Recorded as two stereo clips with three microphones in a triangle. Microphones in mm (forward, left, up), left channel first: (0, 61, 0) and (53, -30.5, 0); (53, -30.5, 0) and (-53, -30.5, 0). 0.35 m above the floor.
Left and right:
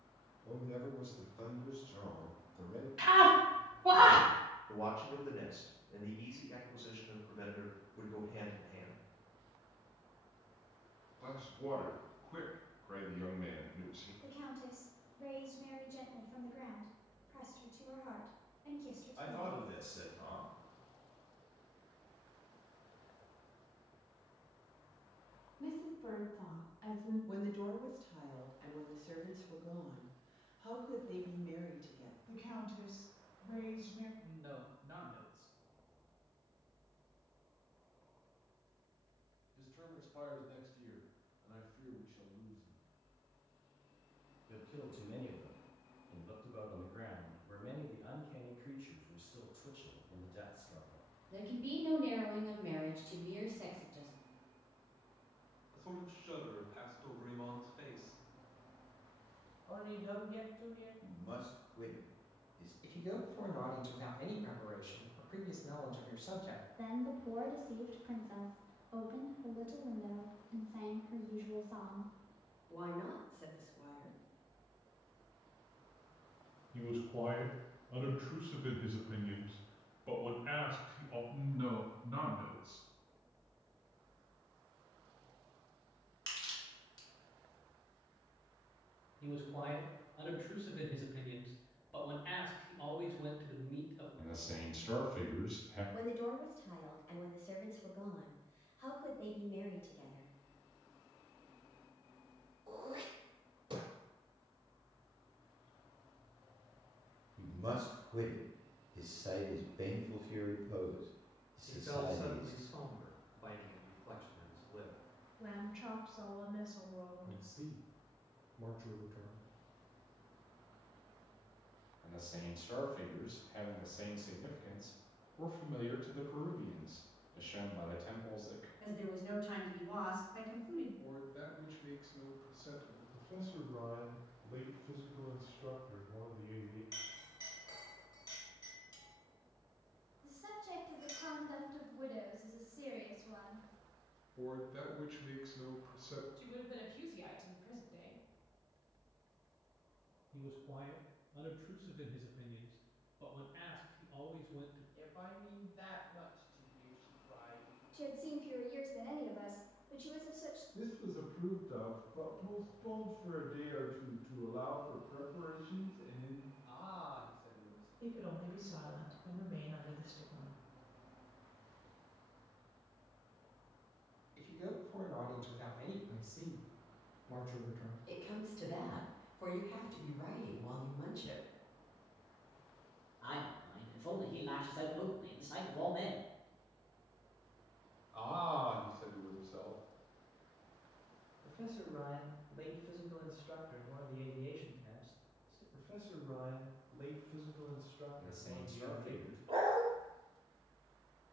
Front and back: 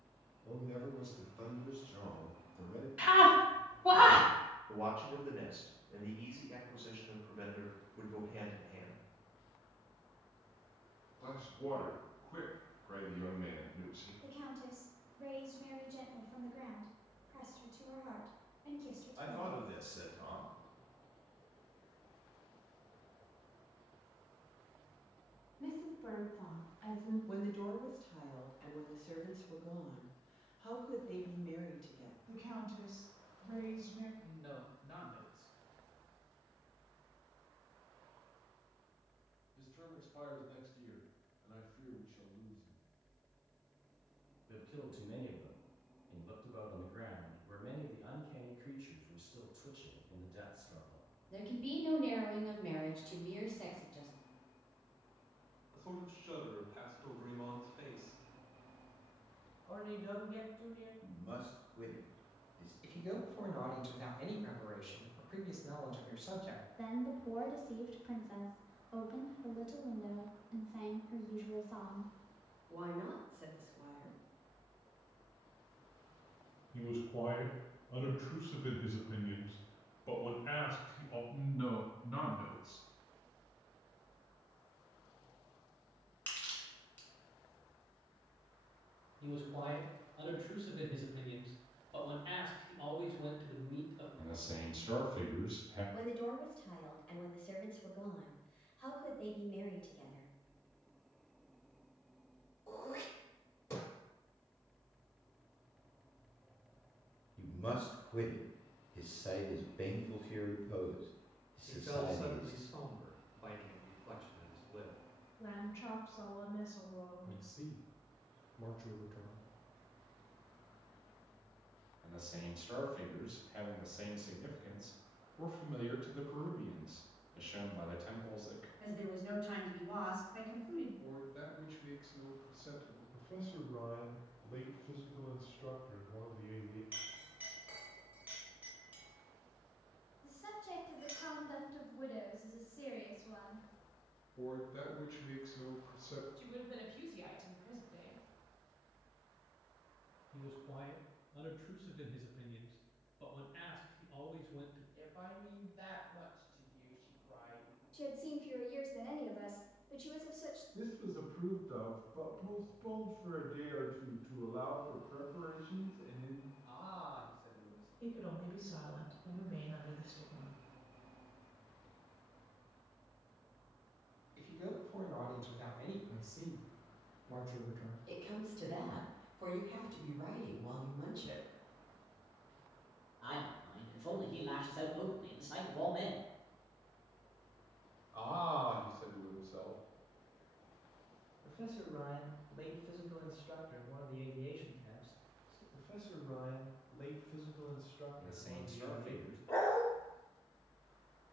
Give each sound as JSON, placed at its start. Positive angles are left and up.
{"t": 0.4, "sound": "a man speaking", "azimuth_deg": 65, "distance_m": 1.5}
{"t": 3.0, "sound": "a scream", "azimuth_deg": -130, "distance_m": 0.8}
{"t": 4.7, "sound": "a man speaking", "azimuth_deg": 130, "distance_m": 0.9}
{"t": 11.2, "sound": "a man speaking", "azimuth_deg": 45, "distance_m": 1.3}
{"t": 14.2, "sound": "a woman speaking", "azimuth_deg": 160, "distance_m": 1.1}
{"t": 19.2, "sound": "a man speaking", "azimuth_deg": 175, "distance_m": 1.3}
{"t": 25.6, "sound": "a woman speaking", "azimuth_deg": 70, "distance_m": 1.8}
{"t": 27.3, "sound": "a woman speaking", "azimuth_deg": 85, "distance_m": 1.4}
{"t": 32.3, "sound": "a woman speaking", "azimuth_deg": 130, "distance_m": 2.0}
{"t": 34.2, "sound": "a man speaking", "azimuth_deg": -100, "distance_m": 1.2}
{"t": 39.5, "sound": "a man speaking", "azimuth_deg": 80, "distance_m": 1.7}
{"t": 44.5, "sound": "a man speaking", "azimuth_deg": 100, "distance_m": 1.9}
{"t": 51.3, "sound": "a woman speaking", "azimuth_deg": -70, "distance_m": 1.2}
{"t": 55.7, "sound": "a man speaking", "azimuth_deg": -175, "distance_m": 1.1}
{"t": 59.7, "sound": "a woman speaking", "azimuth_deg": 70, "distance_m": 1.8}
{"t": 61.0, "sound": "a man speaking", "azimuth_deg": 110, "distance_m": 1.4}
{"t": 62.8, "sound": "a man speaking", "azimuth_deg": 95, "distance_m": 1.0}
{"t": 66.8, "sound": "a woman speaking", "azimuth_deg": -110, "distance_m": 0.9}
{"t": 72.7, "sound": "a woman speaking", "azimuth_deg": 160, "distance_m": 1.0}
{"t": 76.7, "sound": "a man speaking", "azimuth_deg": -5, "distance_m": 0.9}
{"t": 81.3, "sound": "a man speaking", "azimuth_deg": -100, "distance_m": 1.4}
{"t": 86.3, "sound": "crushing", "azimuth_deg": 70, "distance_m": 1.3}
{"t": 89.2, "sound": "a man speaking", "azimuth_deg": -170, "distance_m": 1.5}
{"t": 94.2, "sound": "a man speaking", "azimuth_deg": -155, "distance_m": 1.5}
{"t": 95.9, "sound": "a woman speaking", "azimuth_deg": 70, "distance_m": 1.3}
{"t": 102.7, "sound": "throat clearing", "azimuth_deg": -55, "distance_m": 0.7}
{"t": 107.4, "sound": "a man speaking", "azimuth_deg": -65, "distance_m": 0.9}
{"t": 111.7, "sound": "a man speaking", "azimuth_deg": 95, "distance_m": 1.0}
{"t": 115.4, "sound": "a woman speaking", "azimuth_deg": 15, "distance_m": 0.9}
{"t": 117.2, "sound": "a man speaking", "azimuth_deg": -85, "distance_m": 0.9}
{"t": 122.0, "sound": "a man speaking", "azimuth_deg": 100, "distance_m": 1.2}
{"t": 128.8, "sound": "a woman speaking", "azimuth_deg": 100, "distance_m": 1.9}
{"t": 131.0, "sound": "a man speaking", "azimuth_deg": 95, "distance_m": 1.6}
{"t": 133.1, "sound": "a man speaking", "azimuth_deg": -60, "distance_m": 1.0}
{"t": 136.9, "sound": "a clink", "azimuth_deg": 115, "distance_m": 0.9}
{"t": 140.2, "sound": "a woman speaking", "azimuth_deg": -45, "distance_m": 1.0}
{"t": 144.4, "sound": "a man speaking", "azimuth_deg": 25, "distance_m": 1.1}
{"t": 146.4, "sound": "a woman speaking", "azimuth_deg": 100, "distance_m": 1.7}
{"t": 150.3, "sound": "a man speaking", "azimuth_deg": -85, "distance_m": 1.4}
{"t": 154.9, "sound": "a woman speaking", "azimuth_deg": 135, "distance_m": 1.9}
{"t": 157.9, "sound": "a woman speaking", "azimuth_deg": 65, "distance_m": 0.9}
{"t": 160.7, "sound": "a man speaking", "azimuth_deg": 140, "distance_m": 1.9}
{"t": 166.6, "sound": "a man speaking", "azimuth_deg": 135, "distance_m": 1.8}
{"t": 168.0, "sound": "a woman speaking", "azimuth_deg": -55, "distance_m": 1.4}
{"t": 174.4, "sound": "a man speaking", "azimuth_deg": 160, "distance_m": 1.3}
{"t": 176.1, "sound": "a man speaking", "azimuth_deg": 165, "distance_m": 1.5}
{"t": 178.1, "sound": "a woman speaking", "azimuth_deg": 155, "distance_m": 1.8}
{"t": 183.2, "sound": "a man speaking", "azimuth_deg": 105, "distance_m": 0.9}
{"t": 188.1, "sound": "a man speaking", "azimuth_deg": -140, "distance_m": 1.1}
{"t": 191.4, "sound": "a man speaking", "azimuth_deg": -120, "distance_m": 1.2}
{"t": 195.7, "sound": "a man speaking", "azimuth_deg": -65, "distance_m": 1.1}
{"t": 198.2, "sound": "a man speaking", "azimuth_deg": 95, "distance_m": 1.2}
{"t": 199.5, "sound": "a dog barking", "azimuth_deg": -65, "distance_m": 0.7}